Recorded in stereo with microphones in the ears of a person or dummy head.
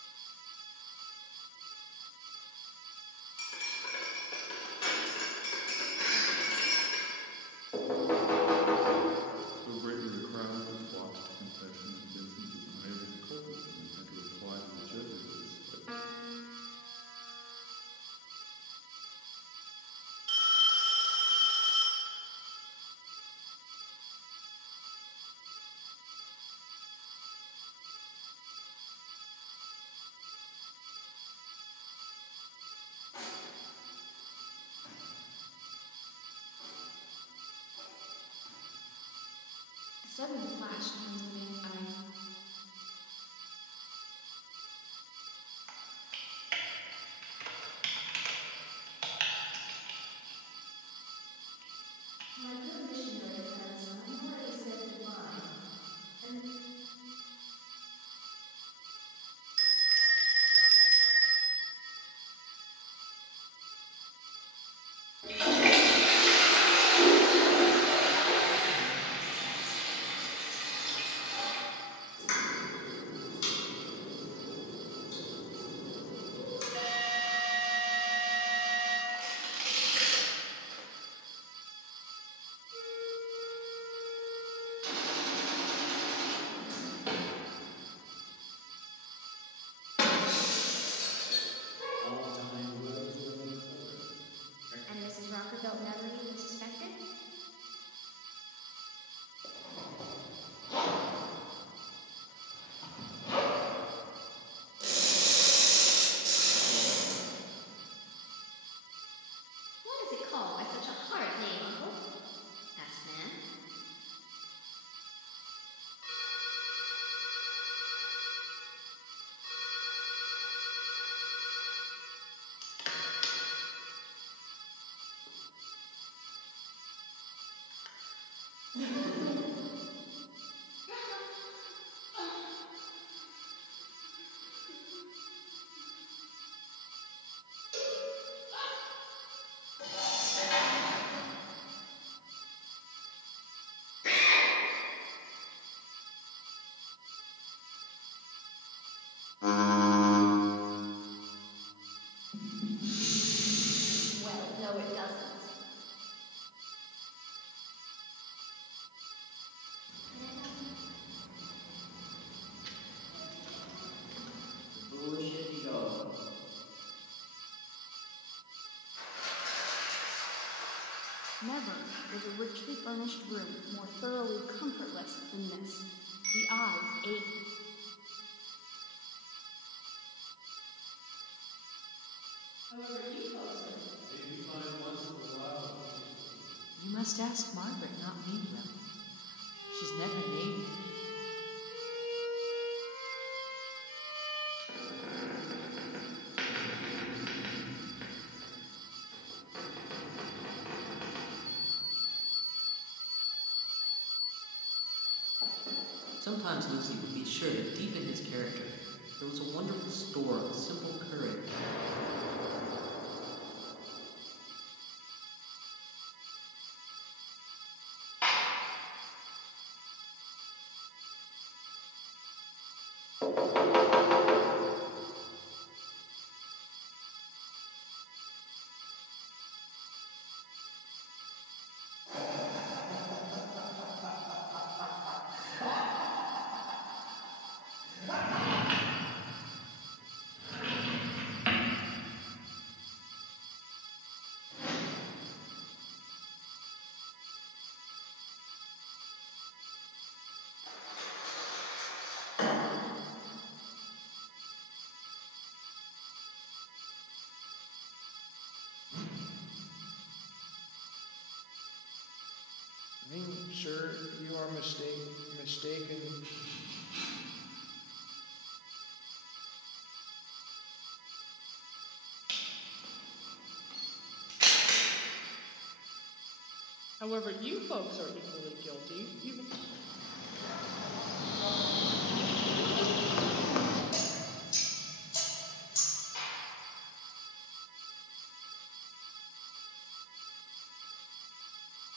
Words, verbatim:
So great were the crowds that flocked to confession that Vincent was unable to cope with them and had to apply to the Jesuits instead. A sudden flash came to Vin's eyes. My good missionary friends have already said goodbye, and all-time lows were recorded. And Missus Rockerbilt never even suspected? What is it called by such a horrid name, Uncle? Asked Nan. Well, no, it doesn't. Bullshit dog. Never was a richly furnished room more thoroughly comfortless than this. The eyes ached. However, you folks are... Maybe find once in a while peaceful. You must ask Margaret, not me, Will. She's never made me. Sometimes Lucy would be sure that deep in his character there was a wonderful store of simple courage. Sir, you are mistake, mistaken. However, you folks are equally guilty. You...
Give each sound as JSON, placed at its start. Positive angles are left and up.
{"t": 3.4, "sound": "cutlery clinking", "side_deg": 25, "distance_m": 1.6}
{"t": 6.0, "sound": "a cough", "side_deg": -55, "distance_m": 1.5}
{"t": 7.7, "sound": "knocking", "side_deg": 10, "distance_m": 1.6}
{"t": 9.7, "sound": "a man speaking", "side_deg": -65, "distance_m": 0.7}
{"t": 15.9, "sound": "a piano", "side_deg": 0, "distance_m": 0.9}
{"t": 20.3, "sound": "a phone ringing", "side_deg": -30, "distance_m": 1.3}
{"t": 33.1, "sound": "cutlery clinking", "side_deg": 20, "distance_m": 3.0}
{"t": 40.0, "sound": "a woman speaking", "side_deg": 60, "distance_m": 1.2}
{"t": 45.7, "sound": "typing on a keyboard", "side_deg": -55, "distance_m": 0.9}
{"t": 52.4, "sound": "a woman speaking", "side_deg": -70, "distance_m": 2.5}
{"t": 59.6, "sound": "a bell", "side_deg": -55, "distance_m": 0.9}
{"t": 65.2, "sound": "a toilet flushing", "side_deg": -5, "distance_m": 1.8}
{"t": 72.2, "sound": "a pop", "side_deg": 90, "distance_m": 3.0}
{"t": 76.7, "sound": "an alarm", "side_deg": -30, "distance_m": 1.6}
{"t": 79.1, "sound": "tearing paper", "side_deg": -45, "distance_m": 1.0}
{"t": 82.7, "sound": "a flute", "side_deg": -35, "distance_m": 0.8}
{"t": 84.8, "sound": "a gunshot", "side_deg": -60, "distance_m": 1.4}
{"t": 86.5, "sound": "a drawer", "side_deg": -15, "distance_m": 1.7}
{"t": 90.0, "sound": "breaking glass", "side_deg": 50, "distance_m": 2.0}
{"t": 92.0, "sound": "a man speaking", "side_deg": 80, "distance_m": 2.0}
{"t": 94.9, "sound": "a woman speaking", "side_deg": -55, "distance_m": 0.8}
{"t": 99.4, "sound": "a zipper", "side_deg": 20, "distance_m": 1.6}
{"t": 104.8, "sound": "crushing", "side_deg": -25, "distance_m": 2.0}
{"t": 109.8, "sound": "a woman speaking", "side_deg": 55, "distance_m": 0.6}
{"t": 116.0, "sound": "a ringtone", "side_deg": 45, "distance_m": 2.5}
{"t": 122.6, "sound": "crushing", "side_deg": 40, "distance_m": 0.9}
{"t": 128.7, "sound": "laughter", "side_deg": -70, "distance_m": 1.4}
{"t": 130.9, "sound": "a gasp", "side_deg": 30, "distance_m": 1.6}
{"t": 137.7, "sound": "a cowbell", "side_deg": -60, "distance_m": 2.5}
{"t": 139.8, "sound": "dishes clattering", "side_deg": 70, "distance_m": 2.5}
{"t": 144.0, "sound": "a drill", "side_deg": 70, "distance_m": 3.0}
{"t": 149.4, "sound": "typing on a keyboard", "side_deg": 65, "distance_m": 1.1}
{"t": 152.3, "sound": "dishes clattering", "side_deg": 10, "distance_m": 1.4}
{"t": 154.2, "sound": "a woman speaking", "side_deg": -10, "distance_m": 1.2}
{"t": 159.9, "sound": "a child speaking", "side_deg": -60, "distance_m": 1.0}
{"t": 164.7, "sound": "a man speaking", "side_deg": 65, "distance_m": 1.8}
{"t": 168.9, "sound": "crushing", "side_deg": 75, "distance_m": 3.0}
{"t": 171.4, "sound": "a woman speaking", "side_deg": 30, "distance_m": 0.6}
{"t": 176.2, "sound": "a chime", "side_deg": -60, "distance_m": 1.8}
{"t": 182.7, "sound": "a woman speaking", "side_deg": 40, "distance_m": 2.5}
{"t": 184.0, "sound": "a man speaking", "side_deg": 70, "distance_m": 1.8}
{"t": 186.8, "sound": "a woman speaking", "side_deg": 75, "distance_m": 0.6}
{"t": 189.5, "sound": "a violin", "side_deg": 35, "distance_m": 1.8}
{"t": 194.6, "sound": "a squeak", "side_deg": -10, "distance_m": 1.6}
{"t": 201.4, "sound": "an alarm clock", "side_deg": -20, "distance_m": 2.0}
{"t": 206.2, "sound": "a man speaking", "side_deg": -80, "distance_m": 0.6}
{"t": 211.5, "sound": "an explosion", "side_deg": 55, "distance_m": 3.0}
{"t": 218.2, "sound": "a gunshot", "side_deg": 10, "distance_m": 1.6}
{"t": 223.2, "sound": "knocking", "side_deg": 0, "distance_m": 0.8}
{"t": 232.1, "sound": "laughter", "side_deg": -25, "distance_m": 2.0}
{"t": 238.1, "sound": "a drawer", "side_deg": -15, "distance_m": 1.6}
{"t": 244.5, "sound": "a whoosh", "side_deg": 10, "distance_m": 0.9}
{"t": 250.6, "sound": "crushing", "side_deg": 40, "distance_m": 1.6}
{"t": 252.4, "sound": "a thud", "side_deg": 55, "distance_m": 3.0}
{"t": 258.9, "sound": "a whoosh", "side_deg": -70, "distance_m": 0.8}
{"t": 263.0, "sound": "a man speaking", "side_deg": 40, "distance_m": 0.5}
{"t": 266.2, "sound": "a zipper", "side_deg": -60, "distance_m": 2.5}
{"t": 272.3, "sound": "a camera shutter", "side_deg": -25, "distance_m": 1.3}
{"t": 277.0, "sound": "a woman speaking", "side_deg": 0, "distance_m": 0.6}
{"t": 279.5, "sound": "a bird", "side_deg": 60, "distance_m": 0.7}
{"t": 283.9, "sound": "dripping", "side_deg": 15, "distance_m": 3.0}
{"t": 286.1, "sound": "a gunshot", "side_deg": 55, "distance_m": 2.5}